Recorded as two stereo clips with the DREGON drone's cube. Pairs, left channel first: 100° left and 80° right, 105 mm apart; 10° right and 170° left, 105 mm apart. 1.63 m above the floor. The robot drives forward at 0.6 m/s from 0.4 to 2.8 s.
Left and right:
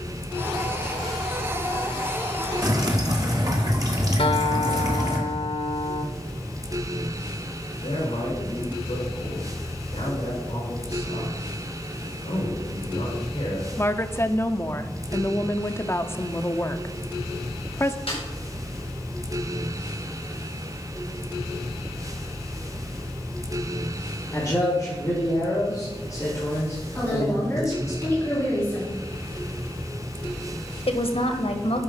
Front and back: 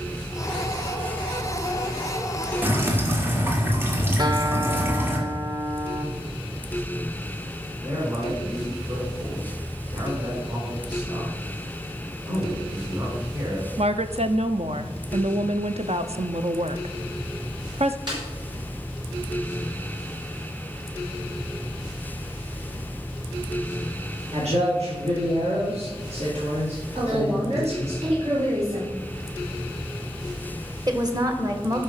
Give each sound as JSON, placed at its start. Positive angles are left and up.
{"t": 2.6, "sound": "dripping", "azimuth_deg": -120, "distance_m": 1.9}
{"t": 4.2, "sound": "a guitar", "azimuth_deg": 120, "distance_m": 0.9}
{"t": 7.8, "sound": "a man speaking", "azimuth_deg": 120, "distance_m": 5.5}
{"t": 13.8, "sound": "a woman speaking", "azimuth_deg": 165, "distance_m": 0.7}
{"t": 18.1, "sound": "a snare drum", "azimuth_deg": 130, "distance_m": 5.0}
{"t": 24.3, "sound": "a man speaking", "azimuth_deg": 160, "distance_m": 2.5}
{"t": 26.9, "sound": "a woman speaking", "azimuth_deg": 175, "distance_m": 4.5}
{"t": 30.9, "sound": "a woman speaking", "azimuth_deg": 120, "distance_m": 1.5}